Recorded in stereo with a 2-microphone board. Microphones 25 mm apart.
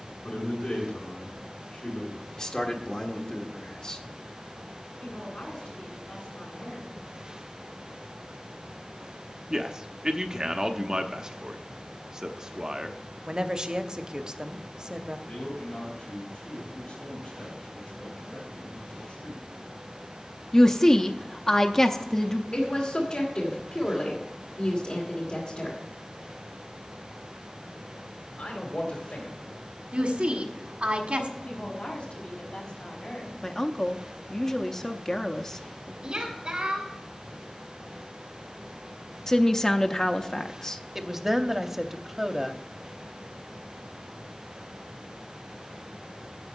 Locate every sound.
0.2 s a man speaking: 60° left (ahead or behind), 6 m
2.4 s a man speaking: 30° left (ahead or behind), 1.5 m
5.0 s a woman speaking: 65° left (ahead or behind), 6.5 m
9.5 s a man speaking: 30° right (ahead or behind), 0.7 m
13.3 s a woman speaking: 30° right (ahead or behind), 0.7 m
15.3 s a man speaking: 55° left (ahead or behind), 3.5 m
20.5 s a woman speaking: 25° left (ahead or behind), 0.6 m
22.5 s a woman speaking: 50° left (ahead or behind), 2.5 m
28.4 s a man speaking: 65° left (ahead or behind), 3 m
29.9 s a woman speaking: 60° right (ahead or behind), 1.6 m
31.4 s a woman speaking: 55° left (ahead or behind), 4 m
33.4 s a woman speaking: 20° left (ahead or behind), 0.7 m
36.0 s a woman speaking: 45° right (ahead or behind), 1.5 m
39.3 s a woman speaking: 25° left (ahead or behind), 0.7 m
41.0 s a woman speaking: 10° right (ahead or behind), 0.7 m